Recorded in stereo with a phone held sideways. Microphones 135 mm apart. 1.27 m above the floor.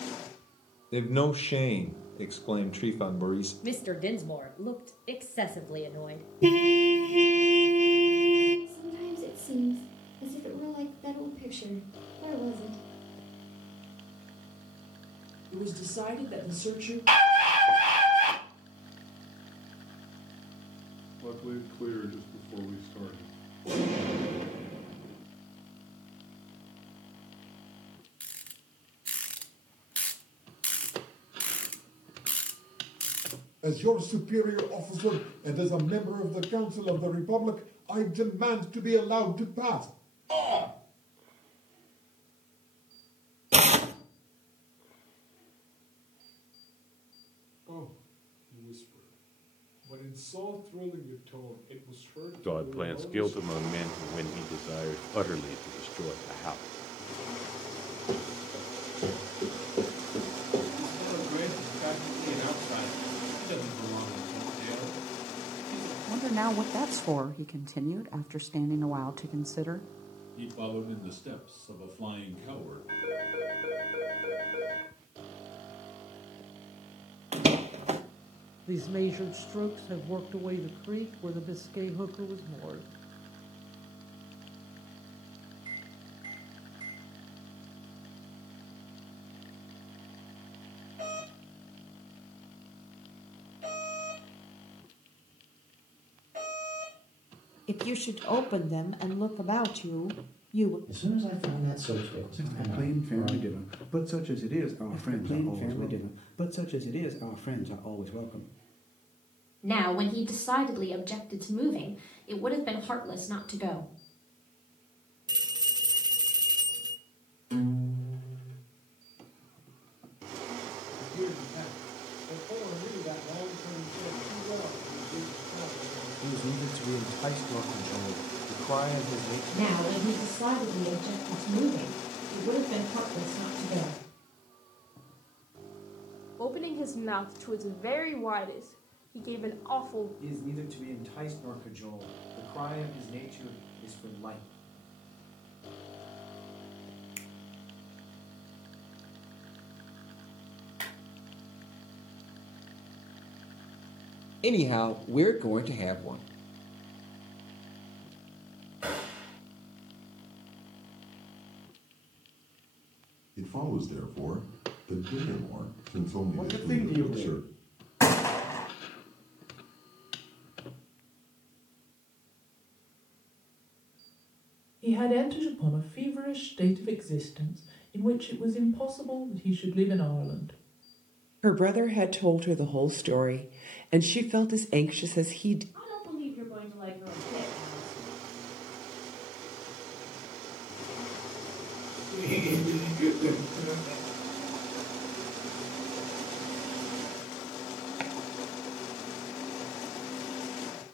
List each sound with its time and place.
0.9 s a man speaking: 45° left (ahead or behind), 0.9 m
3.6 s a woman speaking: 80° left, 1.1 m
6.4 s a trumpet: 60° right (ahead or behind), 0.7 m
8.7 s a woman speaking: 60° right (ahead or behind), 3.5 m
15.5 s a woman speaking: 70° right (ahead or behind), 3 m
17.1 s a scream: 85° right, 4 m
21.2 s a man speaking: 10° left (ahead or behind), 2.5 m
23.6 s an explosion: 60° right (ahead or behind), 5 m
28.2 s a rattle: 10° left (ahead or behind), 0.7 m
33.6 s a man speaking: 80° right, 1.8 m
40.3 s a shout: 55° right (ahead or behind), 2.5 m
43.5 s tearing paper: 55° right (ahead or behind), 0.6 m
47.7 s a man speaking: 50° right (ahead or behind), 3 m
52.5 s a man speaking: 5° left (ahead or behind), 0.6 m
58.1 s running footsteps: 30° right (ahead or behind), 3 m; by 60.7 s 40° right (ahead or behind), 4.5 m
60.8 s a man speaking: 70° right (ahead or behind), 2 m
66.1 s a woman speaking: 20° right (ahead or behind), 0.5 m
70.4 s a man speaking: 65° right (ahead or behind), 2 m
72.9 s a phone ringing: 75° right (ahead or behind), 6 m
77.3 s a door slam: 55° right (ahead or behind), 0.8 m
78.7 s a man speaking: 25° right (ahead or behind), 0.6 m
85.7 s a microwave: 30° right (ahead or behind), 2 m
91.0 s a doorbell: 75° right (ahead or behind), 4 m
97.7 s a woman speaking: 50° left (ahead or behind), 1.0 m
100.9 s a man speaking: 70° right (ahead or behind), 3 m
102.4 s a man speaking: centre (ahead or behind), 1.3 m
104.9 s a man speaking: 55° left (ahead or behind), 1.2 m
109.6 s a woman speaking: 10° left (ahead or behind), 2.5 m
115.3 s a bell: 30° right (ahead or behind), 0.6 m
117.5 s a guitar: 65° right (ahead or behind), 2.5 m
120.9 s a man speaking: 60° right (ahead or behind), 5 m
126.2 s a man speaking: 35° left (ahead or behind), 0.9 m
129.5 s a woman speaking: 80° right, 2 m
136.4 s a woman speaking: 20° left (ahead or behind), 1.0 m
140.2 s a man speaking: 5° right (ahead or behind), 2 m
147.2 s a finger snap: 45° left (ahead or behind), 0.7 m
150.8 s a clap: 50° right (ahead or behind), 4 m
154.4 s a man speaking: 45° left (ahead or behind), 0.7 m
158.8 s a gunshot: 10° right (ahead or behind), 2.5 m
163.4 s a man speaking: 65° right (ahead or behind), 3 m
166.4 s a man speaking: 30° left (ahead or behind), 2.5 m
168.0 s a gunshot: 20° left (ahead or behind), 1.3 m
174.8 s a woman speaking: 5° right (ahead or behind), 4.5 m
181.4 s a woman speaking: 75° right (ahead or behind), 0.7 m
185.7 s a woman speaking: 40° right (ahead or behind), 3.5 m
192.1 s laughter: 85° right, 3 m
198.0 s chopping: 5° right (ahead or behind), 1.0 m